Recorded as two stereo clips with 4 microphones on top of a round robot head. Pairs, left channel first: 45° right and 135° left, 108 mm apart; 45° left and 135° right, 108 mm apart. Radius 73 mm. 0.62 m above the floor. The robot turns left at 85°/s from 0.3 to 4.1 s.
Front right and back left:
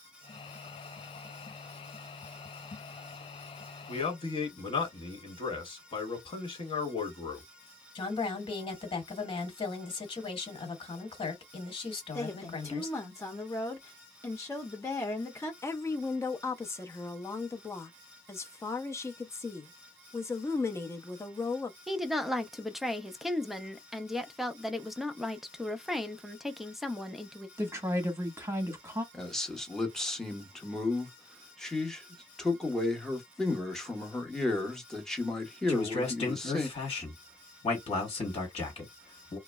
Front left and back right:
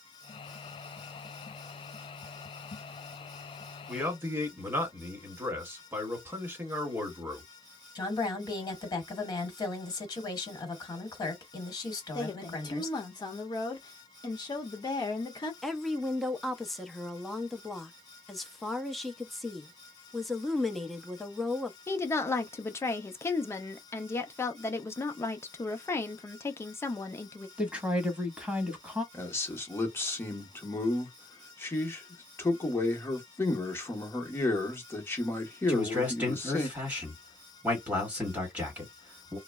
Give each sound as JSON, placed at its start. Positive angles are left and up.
{"t": 3.9, "sound": "a man speaking", "azimuth_deg": -50, "distance_m": 1.6}
{"t": 8.0, "sound": "a woman speaking", "azimuth_deg": -10, "distance_m": 1.5}
{"t": 12.1, "sound": "a woman speaking", "azimuth_deg": 10, "distance_m": 1.0}
{"t": 15.6, "sound": "a woman speaking", "azimuth_deg": -45, "distance_m": 0.6}
{"t": 21.9, "sound": "a woman speaking", "azimuth_deg": 50, "distance_m": 0.6}
{"t": 27.6, "sound": "a woman speaking", "azimuth_deg": 160, "distance_m": 1.0}
{"t": 29.1, "sound": "a man speaking", "azimuth_deg": 35, "distance_m": 1.1}
{"t": 35.7, "sound": "a man speaking", "azimuth_deg": -65, "distance_m": 1.6}